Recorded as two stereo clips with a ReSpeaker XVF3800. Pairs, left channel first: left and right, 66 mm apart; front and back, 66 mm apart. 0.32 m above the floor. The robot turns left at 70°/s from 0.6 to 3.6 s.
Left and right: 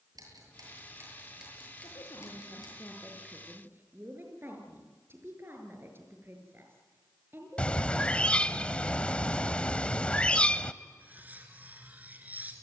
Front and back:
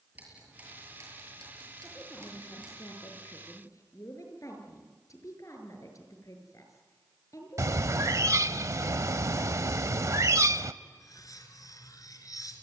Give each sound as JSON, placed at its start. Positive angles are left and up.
{"t": 0.1, "sound": "ticking", "azimuth_deg": -110, "distance_m": 8.5}
{"t": 1.8, "sound": "a woman speaking", "azimuth_deg": 90, "distance_m": 6.0}
{"t": 7.6, "sound": "a bird", "azimuth_deg": 160, "distance_m": 0.6}
{"t": 11.0, "sound": "cutlery clinking", "azimuth_deg": -25, "distance_m": 3.0}